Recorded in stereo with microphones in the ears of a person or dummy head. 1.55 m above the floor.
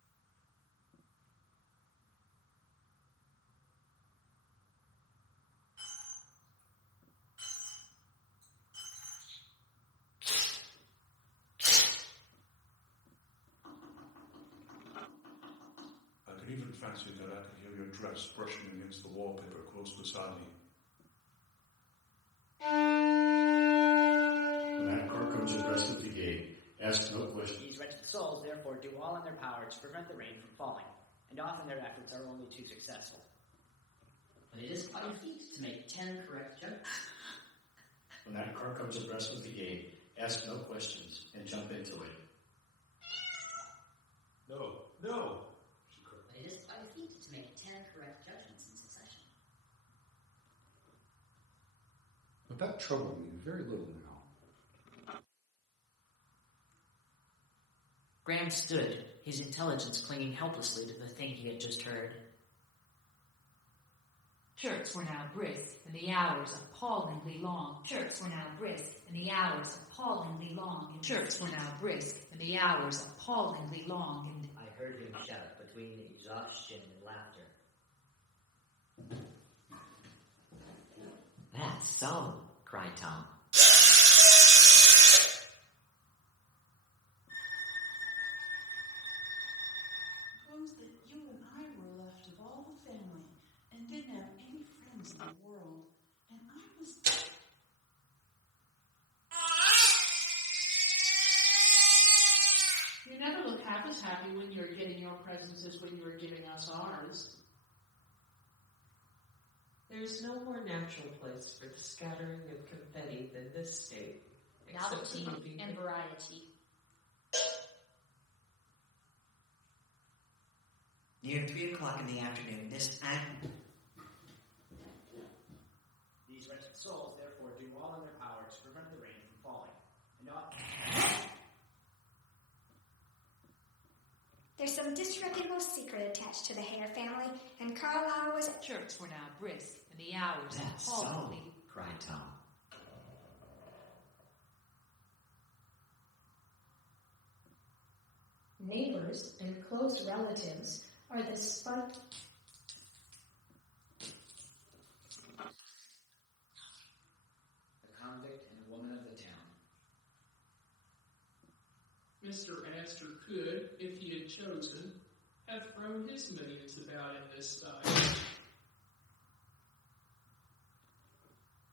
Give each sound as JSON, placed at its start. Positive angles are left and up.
{"t": 5.8, "sound": "a dropped coin", "side_deg": -15, "distance_m": 1.1}
{"t": 10.2, "sound": "tearing paper", "side_deg": 20, "distance_m": 0.5}
{"t": 11.6, "sound": "tearing paper", "side_deg": -5, "distance_m": 1.1}
{"t": 13.6, "sound": "tapping", "side_deg": 40, "distance_m": 1.8}
{"t": 16.3, "sound": "a man speaking", "side_deg": 60, "distance_m": 1.1}
{"t": 22.6, "sound": "a flute", "side_deg": 30, "distance_m": 1.5}
{"t": 24.8, "sound": "a man speaking", "side_deg": -20, "distance_m": 2.0}
{"t": 27.6, "sound": "a man speaking", "side_deg": 10, "distance_m": 0.7}
{"t": 34.5, "sound": "a man speaking", "side_deg": 30, "distance_m": 2.5}
{"t": 36.8, "sound": "crying", "side_deg": -5, "distance_m": 1.2}
{"t": 38.2, "sound": "a man speaking", "side_deg": 45, "distance_m": 1.6}
{"t": 43.0, "sound": "a cat meowing", "side_deg": 30, "distance_m": 1.1}
{"t": 44.5, "sound": "a man speaking", "side_deg": 15, "distance_m": 1.7}
{"t": 46.3, "sound": "a man speaking", "side_deg": -45, "distance_m": 1.9}
{"t": 52.5, "sound": "a man speaking", "side_deg": -50, "distance_m": 0.5}
{"t": 58.3, "sound": "a man speaking", "side_deg": 60, "distance_m": 0.7}
{"t": 64.6, "sound": "a woman speaking", "side_deg": 5, "distance_m": 0.6}
{"t": 67.8, "sound": "a woman speaking", "side_deg": 10, "distance_m": 1.5}
{"t": 71.0, "sound": "a woman speaking", "side_deg": 20, "distance_m": 0.7}
{"t": 74.6, "sound": "a man speaking", "side_deg": -10, "distance_m": 1.6}
{"t": 79.0, "sound": "footsteps", "side_deg": 20, "distance_m": 2.0}
{"t": 81.5, "sound": "a man speaking", "side_deg": 5, "distance_m": 0.7}
{"t": 83.5, "sound": "a drill", "side_deg": -65, "distance_m": 0.8}
{"t": 87.3, "sound": "a violin", "side_deg": 45, "distance_m": 2.0}
{"t": 90.3, "sound": "a woman speaking", "side_deg": 40, "distance_m": 1.8}
{"t": 97.0, "sound": "tearing paper", "side_deg": -50, "distance_m": 0.8}
{"t": 99.3, "sound": "a baby crying", "side_deg": -45, "distance_m": 0.8}
{"t": 103.0, "sound": "a woman speaking", "side_deg": 10, "distance_m": 1.4}
{"t": 109.9, "sound": "a woman speaking", "side_deg": 0, "distance_m": 1.8}
{"t": 114.7, "sound": "a woman speaking", "side_deg": 25, "distance_m": 0.6}
{"t": 117.3, "sound": "a cowbell", "side_deg": 15, "distance_m": 0.6}
{"t": 121.2, "sound": "a man speaking", "side_deg": 65, "distance_m": 1.2}
{"t": 123.3, "sound": "footsteps", "side_deg": 15, "distance_m": 1.7}
{"t": 126.3, "sound": "a man speaking", "side_deg": -40, "distance_m": 1.9}
{"t": 130.5, "sound": "a zipper", "side_deg": -40, "distance_m": 1.0}
{"t": 134.6, "sound": "a woman speaking", "side_deg": 70, "distance_m": 0.6}
{"t": 138.6, "sound": "a woman speaking", "side_deg": 5, "distance_m": 0.7}
{"t": 140.5, "sound": "a man speaking", "side_deg": 15, "distance_m": 1.8}
{"t": 142.7, "sound": "a squeak", "side_deg": 55, "distance_m": 1.3}
{"t": 148.6, "sound": "a woman speaking", "side_deg": -15, "distance_m": 1.4}
{"t": 151.9, "sound": "chewing", "side_deg": -30, "distance_m": 1.0}
{"t": 157.8, "sound": "a man speaking", "side_deg": 45, "distance_m": 1.1}
{"t": 162.2, "sound": "a woman speaking", "side_deg": 40, "distance_m": 1.6}
{"t": 167.8, "sound": "a whoosh", "side_deg": 70, "distance_m": 0.7}